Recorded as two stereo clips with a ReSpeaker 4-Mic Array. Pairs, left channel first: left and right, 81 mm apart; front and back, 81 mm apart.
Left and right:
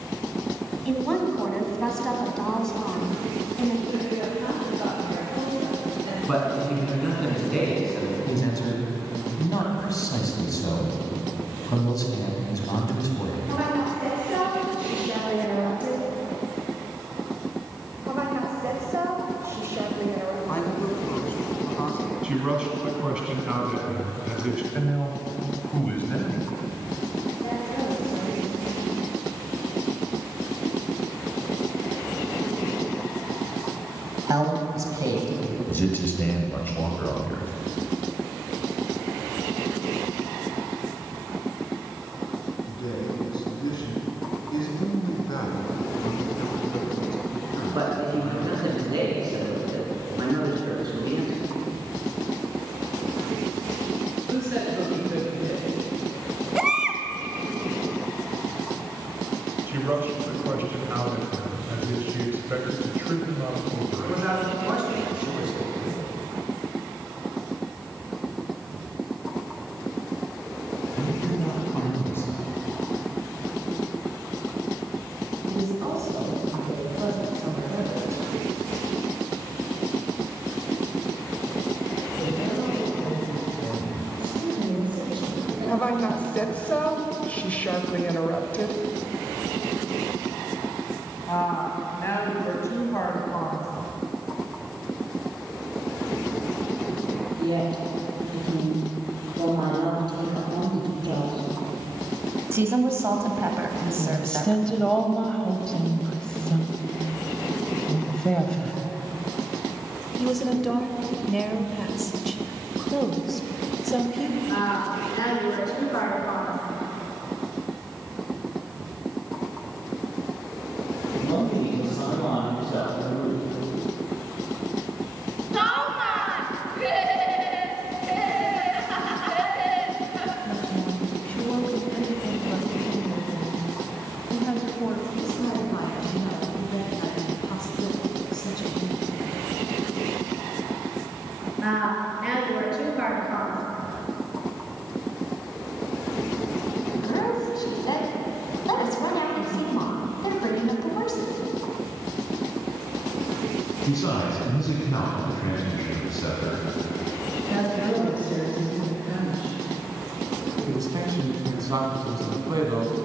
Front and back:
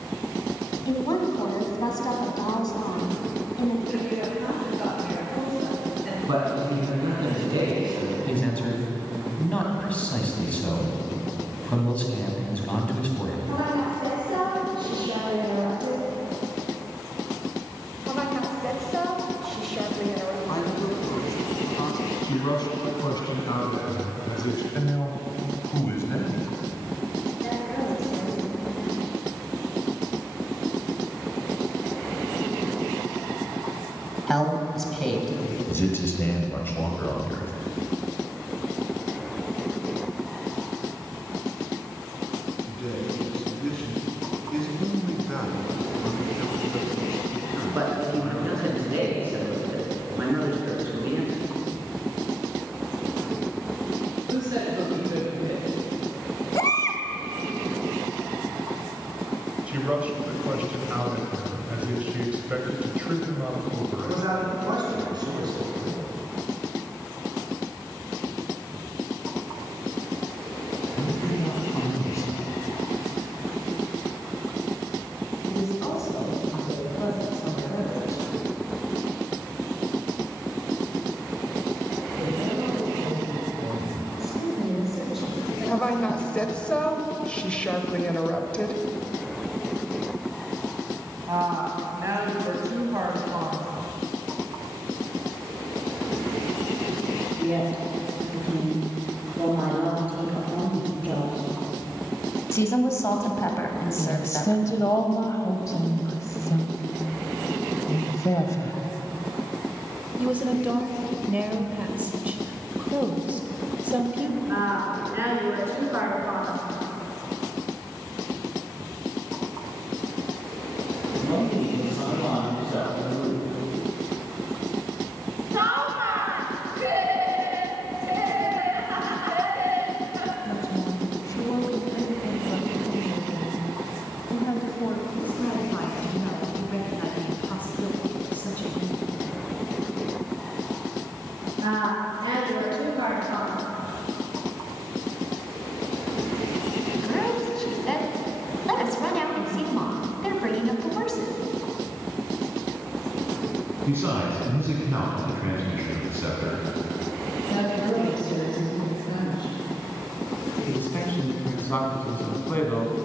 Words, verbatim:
In one corner, that stuff bows on, and then if you're happy about your culture... But if you're not going to stay, so he's answered, not precisely so. Crumbles hand has gone to his forehead. Have I not said so? She sharply interrupted. Have I not said so? She sharply interrupted. I will approach. She rushed the question out at him as if, and now, who is that? Helen's cave. Is it to stand much longer on earth? But if you have nothing today, so my mother's purpose will be empty. Who said it would be good for this? She rushed the question out at him as if she expected to trip him up over it. Without a question, she was It is also a very pleasant summer beverage. Have I not said so? She sharply interrupted. Ah, now you are too hard upon us. Season with salt and pepper and serve separately. Centered all my hopes on myself in Fairfax. He was in a dark, narrow passage, closed. Some few. Ah, now you are too hard upon us. Among the means, Simon himself on the roof. She woke with anything but pain within her, and henceforth was gratified to know he recognized the possibility of such a need. Ah, now you are too hard upon us. Girls, she said, let us run out and see Mom. They're bringing up the horses. Besides, it is account of the transmission of the scepter. That early, sirs, has been famished. The inspection of Prince Socrates on the Pueblo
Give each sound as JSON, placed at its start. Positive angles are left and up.
{"t": 0.8, "sound": "a woman speaking", "azimuth_deg": 10, "distance_m": 2.0}
{"t": 3.9, "sound": "a woman speaking", "azimuth_deg": -100, "distance_m": 6.0}
{"t": 6.3, "sound": "a man speaking", "azimuth_deg": 180, "distance_m": 3.0}
{"t": 8.2, "sound": "a man speaking", "azimuth_deg": 70, "distance_m": 2.5}
{"t": 13.5, "sound": "a woman speaking", "azimuth_deg": -160, "distance_m": 5.0}
{"t": 18.1, "sound": "a woman speaking", "azimuth_deg": -95, "distance_m": 1.2}
{"t": 20.5, "sound": "a woman speaking", "azimuth_deg": 30, "distance_m": 2.0}
{"t": 22.2, "sound": "a man speaking", "azimuth_deg": -10, "distance_m": 3.0}
{"t": 24.7, "sound": "a man speaking", "azimuth_deg": 35, "distance_m": 2.0}
{"t": 27.4, "sound": "a woman speaking", "azimuth_deg": 85, "distance_m": 5.5}
{"t": 34.3, "sound": "a man speaking", "azimuth_deg": -85, "distance_m": 2.0}
{"t": 35.7, "sound": "a man speaking", "azimuth_deg": 40, "distance_m": 1.3}
{"t": 42.7, "sound": "a man speaking", "azimuth_deg": 80, "distance_m": 3.0}
{"t": 47.7, "sound": "a man speaking", "azimuth_deg": -115, "distance_m": 4.5}
{"t": 54.3, "sound": "a man speaking", "azimuth_deg": -140, "distance_m": 5.5}
{"t": 56.5, "sound": "a baby crying", "azimuth_deg": -10, "distance_m": 1.0}
{"t": 59.7, "sound": "a man speaking", "azimuth_deg": -125, "distance_m": 1.7}
{"t": 64.0, "sound": "a man speaking", "azimuth_deg": -165, "distance_m": 3.5}
{"t": 71.0, "sound": "a man speaking", "azimuth_deg": 40, "distance_m": 2.5}
{"t": 75.5, "sound": "a woman speaking", "azimuth_deg": -45, "distance_m": 3.0}
{"t": 82.2, "sound": "a man speaking", "azimuth_deg": 145, "distance_m": 3.5}
{"t": 84.2, "sound": "a woman speaking", "azimuth_deg": -95, "distance_m": 6.0}
{"t": 85.7, "sound": "a woman speaking", "azimuth_deg": 55, "distance_m": 1.1}
{"t": 91.3, "sound": "a woman speaking", "azimuth_deg": 140, "distance_m": 1.6}
{"t": 97.4, "sound": "a woman speaking", "azimuth_deg": -110, "distance_m": 4.5}
{"t": 102.5, "sound": "a woman speaking", "azimuth_deg": -40, "distance_m": 1.4}
{"t": 104.0, "sound": "a woman speaking", "azimuth_deg": 15, "distance_m": 1.2}
{"t": 110.2, "sound": "a woman speaking", "azimuth_deg": 180, "distance_m": 1.1}
{"t": 114.5, "sound": "a woman speaking", "azimuth_deg": 120, "distance_m": 3.5}
{"t": 121.2, "sound": "a man speaking", "azimuth_deg": 70, "distance_m": 3.0}
{"t": 125.5, "sound": "laughter", "azimuth_deg": -175, "distance_m": 1.5}
{"t": 130.4, "sound": "a woman speaking", "azimuth_deg": 25, "distance_m": 1.3}
{"t": 135.2, "sound": "a woman speaking", "azimuth_deg": 65, "distance_m": 3.0}
{"t": 141.6, "sound": "a woman speaking", "azimuth_deg": -170, "distance_m": 4.5}
{"t": 146.9, "sound": "a woman speaking", "azimuth_deg": 80, "distance_m": 2.0}
{"t": 153.9, "sound": "a man speaking", "azimuth_deg": 120, "distance_m": 2.5}
{"t": 157.5, "sound": "a woman speaking", "azimuth_deg": -10, "distance_m": 3.5}
{"t": 160.7, "sound": "a man speaking", "azimuth_deg": -60, "distance_m": 2.5}